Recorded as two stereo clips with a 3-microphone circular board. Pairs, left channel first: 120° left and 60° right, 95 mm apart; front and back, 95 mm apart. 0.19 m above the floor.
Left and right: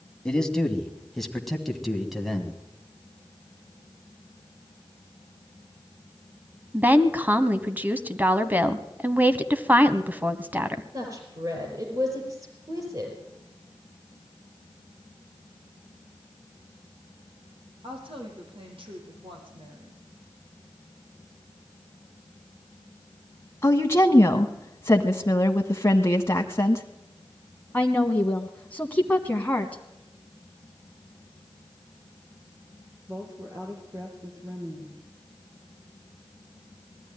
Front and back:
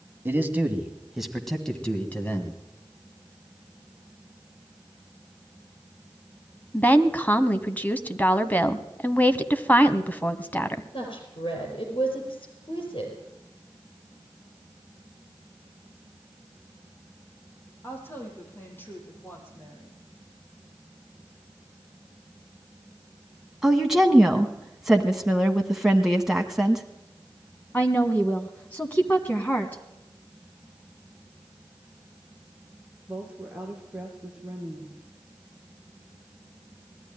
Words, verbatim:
It is duty, his protective duty to them. Ben calmly produced a dollar bill and waved it defiantly before the starter. Such bread, it was exquisite. I'll tell you the plain truth at once, Mary. Oh, Eugenio, said Miss Miller with the friendliest accent. I know he will, so keep up your heart. Both were out of breath with running.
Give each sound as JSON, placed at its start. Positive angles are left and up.
{"t": 0.2, "sound": "a man speaking", "azimuth_deg": -170, "distance_m": 1.7}
{"t": 6.7, "sound": "a woman speaking", "azimuth_deg": -35, "distance_m": 1.0}
{"t": 10.9, "sound": "a woman speaking", "azimuth_deg": -20, "distance_m": 5.0}
{"t": 17.8, "sound": "a woman speaking", "azimuth_deg": -65, "distance_m": 6.0}
{"t": 23.6, "sound": "a woman speaking", "azimuth_deg": 100, "distance_m": 1.1}
{"t": 27.7, "sound": "a woman speaking", "azimuth_deg": 60, "distance_m": 1.2}
{"t": 33.1, "sound": "a woman speaking", "azimuth_deg": -105, "distance_m": 4.5}